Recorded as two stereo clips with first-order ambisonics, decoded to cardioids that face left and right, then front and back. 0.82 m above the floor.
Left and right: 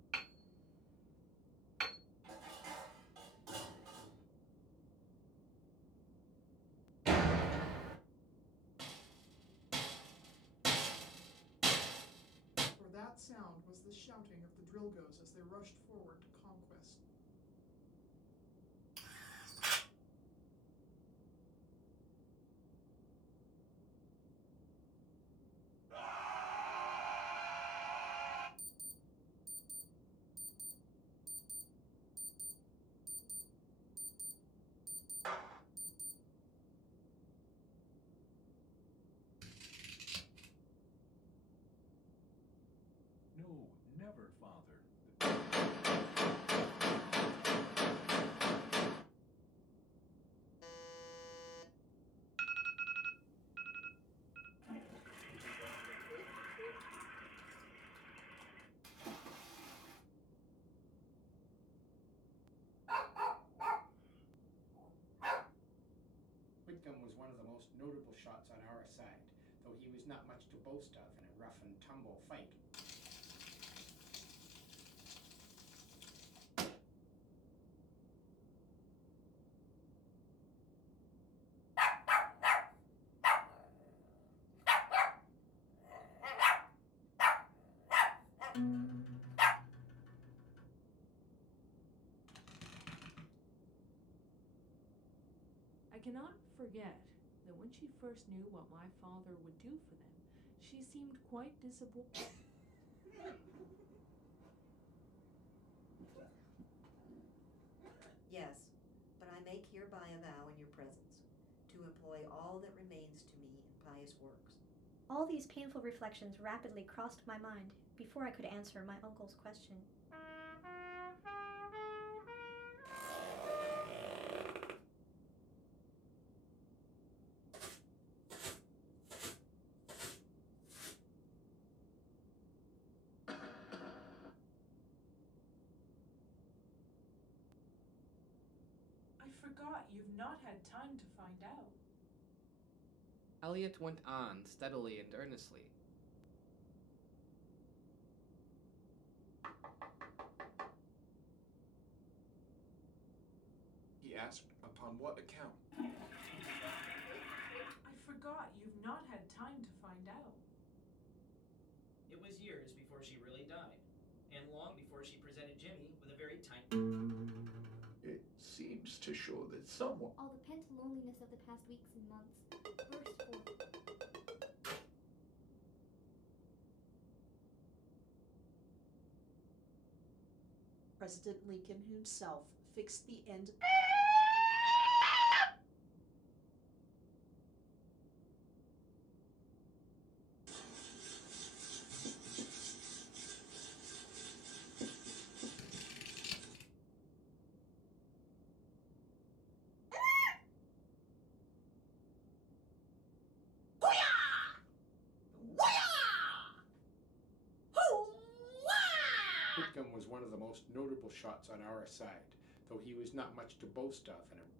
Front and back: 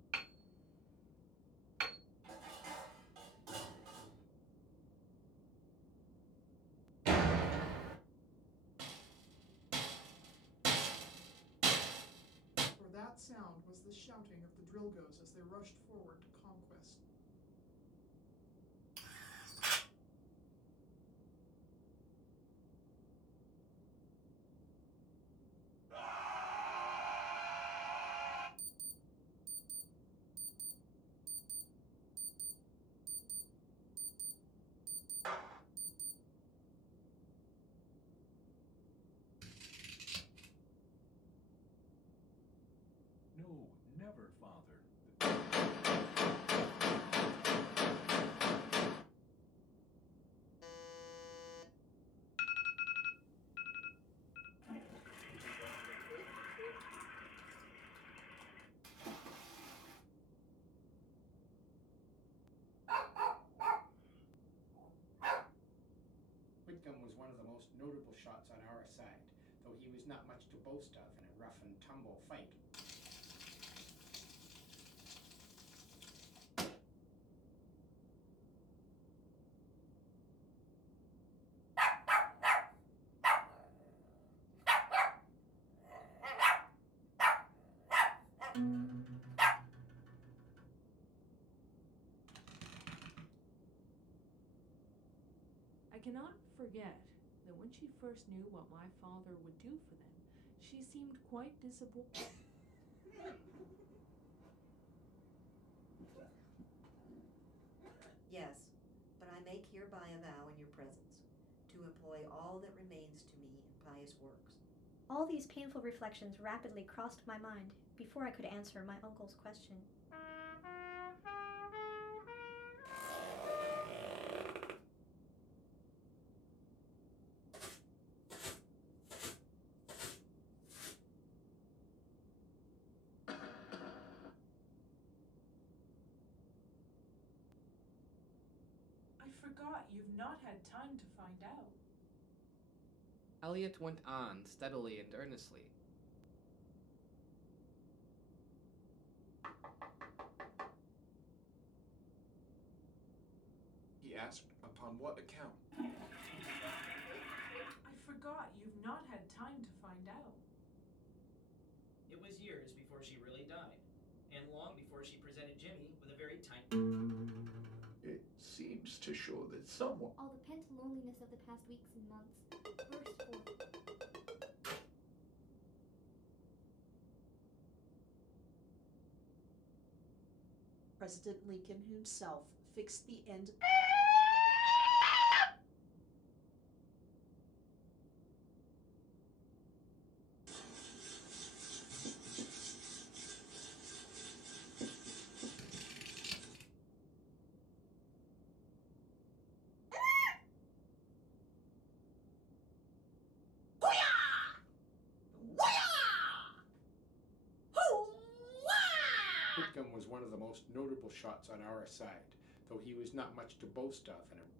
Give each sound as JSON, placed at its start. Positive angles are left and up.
{"t": 0.1, "sound": "hammering", "azimuth_deg": -155, "distance_m": 1.5}
{"t": 2.2, "sound": "dishes clattering", "azimuth_deg": -140, "distance_m": 2.0}
{"t": 7.0, "sound": "a door slam", "azimuth_deg": -155, "distance_m": 1.7}
{"t": 8.8, "sound": "a rattle", "azimuth_deg": -165, "distance_m": 1.6}
{"t": 12.8, "sound": "a woman speaking", "azimuth_deg": 75, "distance_m": 2.0}
{"t": 19.0, "sound": "a camera shutter", "azimuth_deg": -155, "distance_m": 2.5}
{"t": 25.9, "sound": "a scream", "azimuth_deg": -145, "distance_m": 3.5}
{"t": 28.6, "sound": "an alarm", "azimuth_deg": -165, "distance_m": 0.9}
{"t": 35.2, "sound": "a gunshot", "azimuth_deg": -140, "distance_m": 2.0}
{"t": 39.4, "sound": "scissors", "azimuth_deg": -135, "distance_m": 2.0}
{"t": 43.3, "sound": "a man speaking", "azimuth_deg": 65, "distance_m": 0.9}
{"t": 45.2, "sound": "a gunshot", "azimuth_deg": 25, "distance_m": 0.6}
{"t": 50.6, "sound": "a buzzer", "azimuth_deg": 60, "distance_m": 0.7}
{"t": 52.4, "sound": "an alarm", "azimuth_deg": -25, "distance_m": 0.7}
{"t": 54.6, "sound": "a toilet flushing", "azimuth_deg": -10, "distance_m": 1.0}
{"t": 58.8, "sound": "a splash", "azimuth_deg": -155, "distance_m": 1.7}
{"t": 62.9, "sound": "a dog barking", "azimuth_deg": -170, "distance_m": 1.6}
{"t": 66.7, "sound": "a man speaking", "azimuth_deg": -135, "distance_m": 4.0}
{"t": 72.7, "sound": "crumpling", "azimuth_deg": 85, "distance_m": 1.5}
{"t": 76.6, "sound": "a pop", "azimuth_deg": -105, "distance_m": 0.7}
{"t": 81.8, "sound": "a dog barking", "azimuth_deg": 110, "distance_m": 0.8}
{"t": 88.5, "sound": "a guitar", "azimuth_deg": 135, "distance_m": 1.0}
{"t": 92.3, "sound": "a squeak", "azimuth_deg": 160, "distance_m": 1.3}
{"t": 95.9, "sound": "a woman speaking", "azimuth_deg": -155, "distance_m": 0.8}
{"t": 102.1, "sound": "laughter", "azimuth_deg": -135, "distance_m": 2.0}
{"t": 108.3, "sound": "a woman speaking", "azimuth_deg": 105, "distance_m": 1.3}
{"t": 115.1, "sound": "a woman speaking", "azimuth_deg": -55, "distance_m": 0.6}
{"t": 120.1, "sound": "a trumpet", "azimuth_deg": 0, "distance_m": 0.9}
{"t": 122.8, "sound": "a zipper", "azimuth_deg": -135, "distance_m": 0.9}
{"t": 127.5, "sound": "footsteps", "azimuth_deg": -105, "distance_m": 1.2}
{"t": 133.3, "sound": "a cough", "azimuth_deg": 25, "distance_m": 0.8}
{"t": 139.2, "sound": "a woman speaking", "azimuth_deg": -150, "distance_m": 2.5}
{"t": 143.4, "sound": "a man speaking", "azimuth_deg": -120, "distance_m": 0.6}
{"t": 149.4, "sound": "knocking", "azimuth_deg": -115, "distance_m": 1.7}
{"t": 154.0, "sound": "a man speaking", "azimuth_deg": -115, "distance_m": 1.0}
{"t": 155.7, "sound": "a toilet flushing", "azimuth_deg": 110, "distance_m": 1.4}
{"t": 157.8, "sound": "a woman speaking", "azimuth_deg": 75, "distance_m": 2.0}
{"t": 162.1, "sound": "a man speaking", "azimuth_deg": 25, "distance_m": 1.9}
{"t": 166.7, "sound": "a guitar", "azimuth_deg": -135, "distance_m": 0.7}
{"t": 168.0, "sound": "a man speaking", "azimuth_deg": -130, "distance_m": 1.6}
{"t": 170.2, "sound": "a woman speaking", "azimuth_deg": 100, "distance_m": 1.5}
{"t": 172.5, "sound": "a ringtone", "azimuth_deg": -100, "distance_m": 1.0}
{"t": 174.6, "sound": "a clap", "azimuth_deg": -125, "distance_m": 3.5}
{"t": 181.0, "sound": "a woman speaking", "azimuth_deg": -120, "distance_m": 1.1}
{"t": 183.6, "sound": "a scream", "azimuth_deg": -10, "distance_m": 0.7}
{"t": 190.5, "sound": "scissors", "azimuth_deg": -125, "distance_m": 1.1}
{"t": 195.6, "sound": "scissors", "azimuth_deg": 105, "distance_m": 1.3}
{"t": 199.9, "sound": "a baby crying", "azimuth_deg": -135, "distance_m": 3.5}
{"t": 203.8, "sound": "a shout", "azimuth_deg": -145, "distance_m": 4.0}
{"t": 209.6, "sound": "a man speaking", "azimuth_deg": 30, "distance_m": 0.7}